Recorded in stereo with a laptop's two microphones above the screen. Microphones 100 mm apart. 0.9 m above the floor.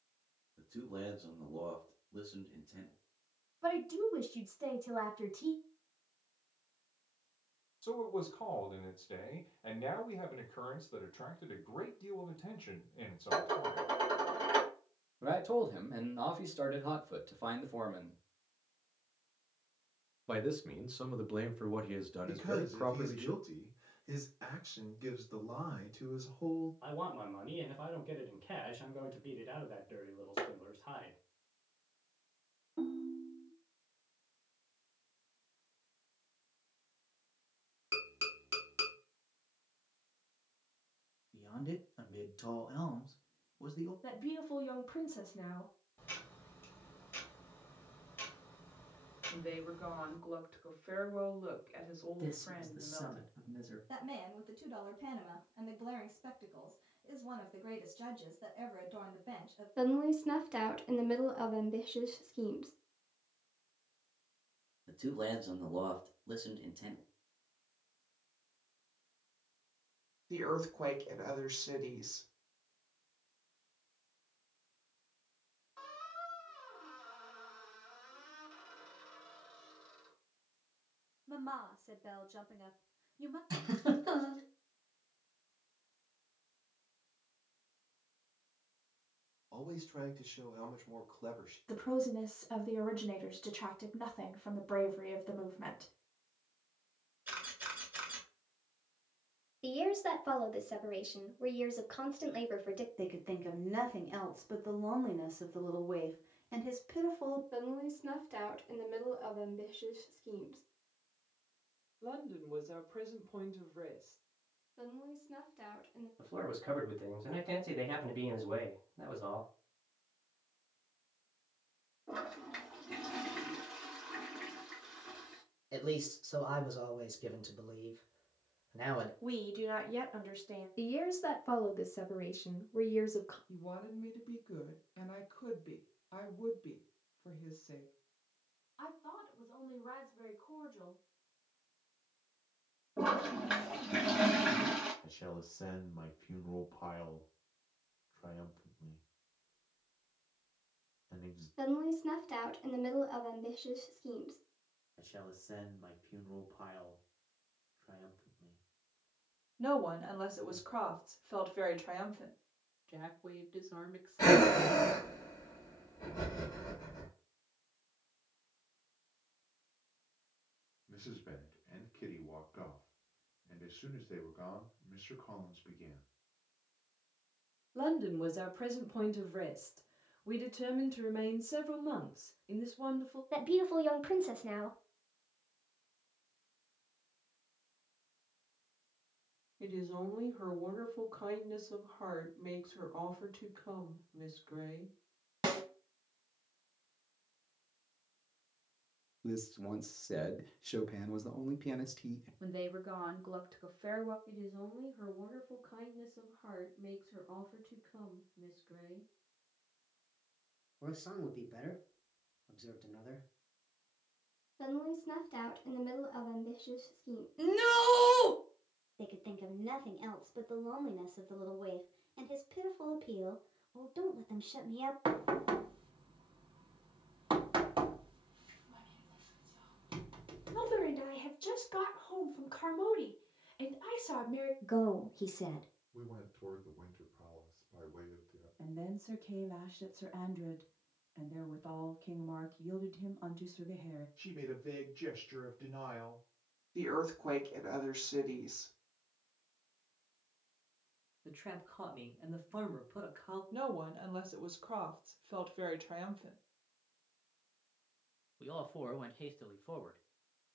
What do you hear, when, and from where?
0.6 s a man speaking: 40° right (ahead or behind), 1.7 m
3.6 s a woman speaking: 40° right (ahead or behind), 2.5 m
7.8 s a man speaking: 60° left (ahead or behind), 1.0 m
13.3 s dishes clattering: 55° right (ahead or behind), 1.9 m
15.2 s a man speaking: 30° right (ahead or behind), 1.1 m
20.3 s a man speaking: 10° right (ahead or behind), 0.7 m
22.3 s a man speaking: 35° right (ahead or behind), 1.4 m
26.8 s a man speaking: 10° right (ahead or behind), 0.8 m
30.4 s a clap: 70° left (ahead or behind), 0.9 m
32.8 s a ringtone: 25° right (ahead or behind), 1.3 m
37.9 s tapping: 25° right (ahead or behind), 1.4 m
41.3 s a man speaking: 40° left (ahead or behind), 0.7 m
44.0 s a woman speaking: 35° left (ahead or behind), 0.9 m
46.0 s ticking: 20° left (ahead or behind), 0.9 m
49.3 s a woman speaking: 20° right (ahead or behind), 2 m
52.2 s a man speaking: 20° right (ahead or behind), 0.9 m
53.9 s a woman speaking: 65° right (ahead or behind), 1.1 m
59.8 s a woman speaking: 10° right (ahead or behind), 0.7 m
64.9 s a man speaking: 60° right (ahead or behind), 1.3 m
70.3 s a woman speaking: 40° right (ahead or behind), 1.0 m
75.8 s a squeak: 5° left (ahead or behind), 0.7 m
81.3 s a woman speaking: 30° right (ahead or behind), 1.2 m
83.5 s a giggle: 45° right (ahead or behind), 1.2 m
89.5 s a man speaking: 50° right (ahead or behind), 1.5 m
91.7 s a woman speaking: centre (ahead or behind), 1.6 m
97.3 s a camera shutter: 15° right (ahead or behind), 0.8 m
99.6 s a woman speaking: 15° right (ahead or behind), 1.8 m
103.0 s a woman speaking: 25° right (ahead or behind), 0.9 m
107.5 s a woman speaking: 20° right (ahead or behind), 2 m
112.0 s a woman speaking: 30° right (ahead or behind), 2 m
114.8 s a woman speaking: 10° right (ahead or behind), 0.9 m
116.2 s a man speaking: 50° right (ahead or behind), 1.4 m
122.1 s a toilet flushing: 10° right (ahead or behind), 2 m
125.7 s a man speaking: 45° right (ahead or behind), 2.5 m
129.2 s a woman speaking: 40° right (ahead or behind), 1.5 m
130.8 s a woman speaking: 25° left (ahead or behind), 0.6 m
133.5 s a woman speaking: 65° left (ahead or behind), 0.8 m
138.8 s a woman speaking: 55° left (ahead or behind), 1.5 m
143.0 s a toilet flushing: 10° right (ahead or behind), 2 m
145.0 s a man speaking: 40° left (ahead or behind), 0.8 m
151.6 s a woman speaking: 5° right (ahead or behind), 1.9 m
155.0 s a man speaking: 30° right (ahead or behind), 1.5 m
159.6 s a woman speaking: 10° right (ahead or behind), 1.9 m
162.9 s a woman speaking: 15° right (ahead or behind), 1.5 m
164.2 s breathing: 35° left (ahead or behind), 1.1 m
170.9 s a man speaking: 25° left (ahead or behind), 1.0 m
177.8 s a woman speaking: 30° right (ahead or behind), 1.4 m
183.3 s a woman speaking: 15° right (ahead or behind), 0.5 m
189.6 s a woman speaking: 50° right (ahead or behind), 1.6 m
195.4 s a snare drum: 55° right (ahead or behind), 1.2 m
199.2 s a man speaking: centre (ahead or behind), 0.9 m
202.4 s a woman speaking: 50° right (ahead or behind), 0.8 m
204.3 s a woman speaking: 15° right (ahead or behind), 1.3 m
210.8 s a man speaking: 5° left (ahead or behind), 0.7 m
214.6 s a woman speaking: 55° left (ahead or behind), 1.2 m
217.4 s a shout: centre (ahead or behind), 0.6 m
219.0 s a woman speaking: 55° right (ahead or behind), 0.7 m
225.1 s knocking: 55° right (ahead or behind), 0.6 m
230.5 s a woman speaking: 50° left (ahead or behind), 1.0 m
234.6 s a woman speaking: 35° left (ahead or behind), 0.9 m
235.9 s a man speaking: 30° right (ahead or behind), 1.0 m
238.6 s a woman speaking: 30° right (ahead or behind), 1.5 m
244.2 s a man speaking: 35° right (ahead or behind), 2.0 m
246.8 s a woman speaking: 50° right (ahead or behind), 1.9 m
251.2 s a man speaking: 20° right (ahead or behind), 1.0 m
253.5 s a woman speaking: 60° right (ahead or behind), 0.6 m
258.4 s a man speaking: 15° left (ahead or behind), 0.5 m